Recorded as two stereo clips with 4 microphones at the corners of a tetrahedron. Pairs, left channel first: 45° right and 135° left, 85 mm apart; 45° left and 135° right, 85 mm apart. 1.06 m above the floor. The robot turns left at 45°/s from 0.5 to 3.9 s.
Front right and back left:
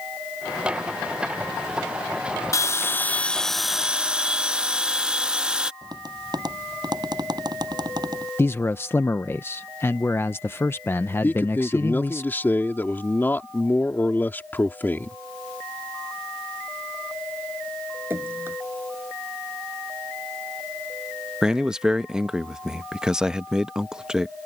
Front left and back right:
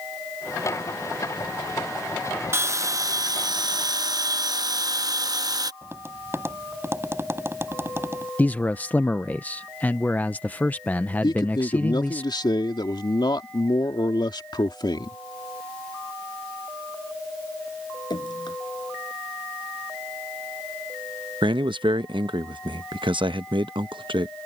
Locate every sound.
2.5 s a bell: 85° right; by 5.7 s 150° right
5.8 s tapping: 165° left
8.4 s a man speaking: 15° right
11.2 s a man speaking: 20° left
18.1 s dripping: 75° left
21.4 s a man speaking: 145° right